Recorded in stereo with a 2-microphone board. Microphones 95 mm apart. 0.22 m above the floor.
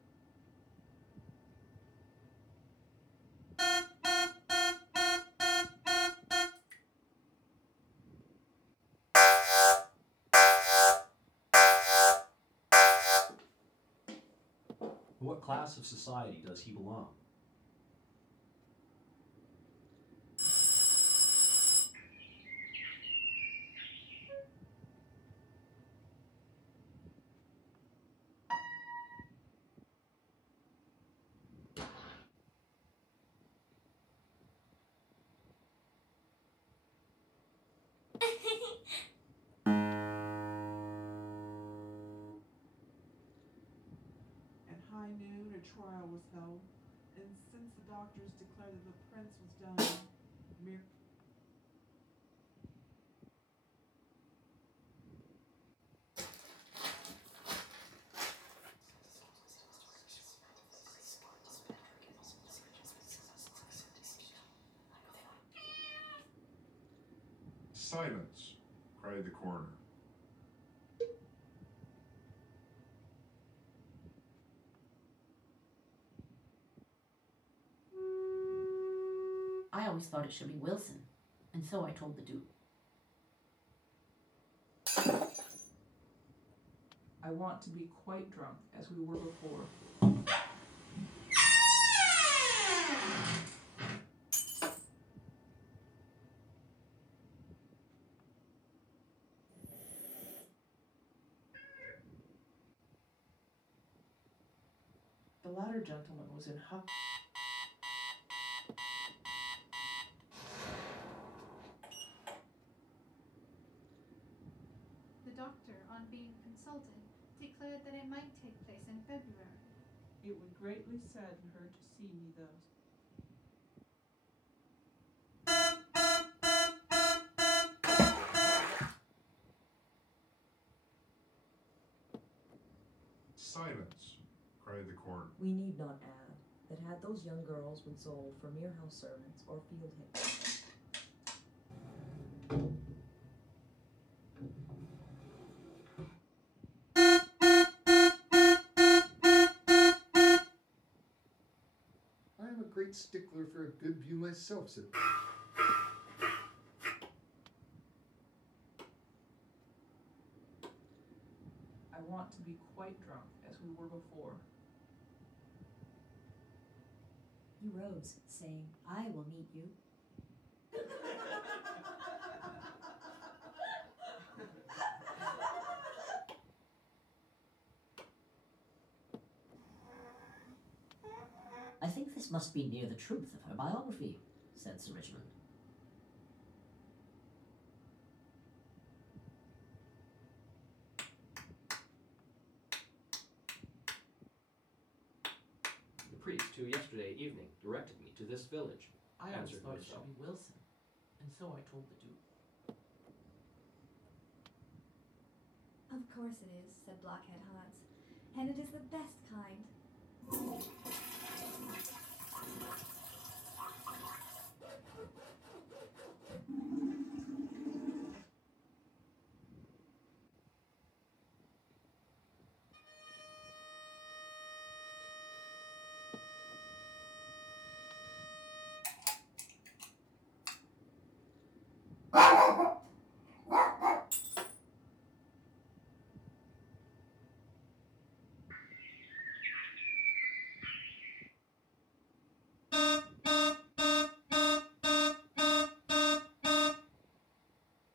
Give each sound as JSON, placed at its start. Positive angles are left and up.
{"t": 3.6, "sound": "an alarm", "side_deg": 0, "distance_m": 0.7}
{"t": 6.5, "sound": "dripping", "side_deg": 45, "distance_m": 2.0}
{"t": 9.1, "sound": "an alarm", "side_deg": 10, "distance_m": 1.0}
{"t": 13.3, "sound": "footsteps", "side_deg": 20, "distance_m": 0.9}
{"t": 15.2, "sound": "a man speaking", "side_deg": 20, "distance_m": 1.1}
{"t": 20.4, "sound": "a bell", "side_deg": -25, "distance_m": 0.6}
{"t": 21.9, "sound": "a bird", "side_deg": 30, "distance_m": 0.6}
{"t": 24.3, "sound": "a flute", "side_deg": -25, "distance_m": 0.6}
{"t": 28.5, "sound": "a piano", "side_deg": -10, "distance_m": 0.6}
{"t": 31.8, "sound": "an explosion", "side_deg": 65, "distance_m": 0.8}
{"t": 38.2, "sound": "a giggle", "side_deg": 40, "distance_m": 0.6}
{"t": 39.7, "sound": "a guitar", "side_deg": -25, "distance_m": 0.5}
{"t": 44.7, "sound": "a woman speaking", "side_deg": 15, "distance_m": 2.0}
{"t": 49.8, "sound": "a snare drum", "side_deg": -30, "distance_m": 1.2}
{"t": 56.2, "sound": "footsteps", "side_deg": -50, "distance_m": 0.8}
{"t": 58.8, "sound": "whispering", "side_deg": 40, "distance_m": 1.3}
{"t": 65.5, "sound": "a cat meowing", "side_deg": 55, "distance_m": 1.5}
{"t": 67.7, "sound": "a man speaking", "side_deg": -15, "distance_m": 1.6}
{"t": 71.0, "sound": "a cowbell", "side_deg": -55, "distance_m": 0.6}
{"t": 77.9, "sound": "a flute", "side_deg": 30, "distance_m": 0.5}
{"t": 79.7, "sound": "a woman speaking", "side_deg": -15, "distance_m": 1.2}
{"t": 84.9, "sound": "breaking glass", "side_deg": -70, "distance_m": 0.9}
{"t": 87.2, "sound": "a woman speaking", "side_deg": -40, "distance_m": 1.8}
{"t": 89.1, "sound": "a squeak", "side_deg": -15, "distance_m": 1.0}
{"t": 94.3, "sound": "breaking glass", "side_deg": 45, "distance_m": 1.4}
{"t": 99.5, "sound": "breathing", "side_deg": -30, "distance_m": 1.1}
{"t": 101.5, "sound": "a cat meowing", "side_deg": 40, "distance_m": 1.4}
{"t": 105.4, "sound": "a woman speaking", "side_deg": 25, "distance_m": 1.6}
{"t": 106.9, "sound": "an alarm clock", "side_deg": -5, "distance_m": 0.6}
{"t": 110.3, "sound": "a whoosh", "side_deg": -10, "distance_m": 1.2}
{"t": 111.8, "sound": "a sliding door", "side_deg": -15, "distance_m": 1.2}
{"t": 115.2, "sound": "a woman speaking", "side_deg": 30, "distance_m": 1.6}
{"t": 120.2, "sound": "a woman speaking", "side_deg": -5, "distance_m": 1.0}
{"t": 125.5, "sound": "an alarm", "side_deg": 30, "distance_m": 1.0}
{"t": 127.8, "sound": "a splash", "side_deg": -25, "distance_m": 0.7}
{"t": 133.4, "sound": "a man speaking", "side_deg": 40, "distance_m": 1.9}
{"t": 135.4, "sound": "a woman speaking", "side_deg": 40, "distance_m": 1.9}
{"t": 140.1, "sound": "crushing", "side_deg": 30, "distance_m": 1.0}
{"t": 141.7, "sound": "a sliding door", "side_deg": 0, "distance_m": 0.8}
{"t": 146.9, "sound": "an alarm", "side_deg": -35, "distance_m": 0.9}
{"t": 152.4, "sound": "a man speaking", "side_deg": 0, "distance_m": 1.0}
{"t": 154.9, "sound": "hammering", "side_deg": 20, "distance_m": 1.0}
{"t": 157.0, "sound": "chopping", "side_deg": 60, "distance_m": 1.6}
{"t": 161.9, "sound": "a woman speaking", "side_deg": -10, "distance_m": 1.3}
{"t": 167.6, "sound": "a woman speaking", "side_deg": -25, "distance_m": 1.3}
{"t": 170.7, "sound": "laughter", "side_deg": -35, "distance_m": 1.3}
{"t": 176.3, "sound": "chopping", "side_deg": 55, "distance_m": 2.0}
{"t": 179.6, "sound": "a squeak", "side_deg": -40, "distance_m": 0.5}
{"t": 181.8, "sound": "a man speaking", "side_deg": -30, "distance_m": 1.1}
{"t": 191.0, "sound": "a clap", "side_deg": 25, "distance_m": 1.0}
{"t": 196.1, "sound": "a man speaking", "side_deg": 25, "distance_m": 2.0}
{"t": 199.2, "sound": "a woman speaking", "side_deg": -10, "distance_m": 1.5}
{"t": 205.9, "sound": "a woman speaking", "side_deg": 60, "distance_m": 1.8}
{"t": 210.2, "sound": "a toilet flushing", "side_deg": -10, "distance_m": 1.2}
{"t": 214.6, "sound": "scissors", "side_deg": 20, "distance_m": 2.0}
{"t": 216.5, "sound": "a splash", "side_deg": -30, "distance_m": 0.9}
{"t": 222.7, "sound": "a violin", "side_deg": 50, "distance_m": 0.6}
{"t": 228.8, "sound": "a camera shutter", "side_deg": 40, "distance_m": 0.7}
{"t": 232.1, "sound": "a dog barking", "side_deg": -40, "distance_m": 0.8}
{"t": 234.1, "sound": "breaking glass", "side_deg": 55, "distance_m": 1.4}
{"t": 238.5, "sound": "a bird", "side_deg": -40, "distance_m": 1.8}
{"t": 242.7, "sound": "an alarm", "side_deg": 60, "distance_m": 1.7}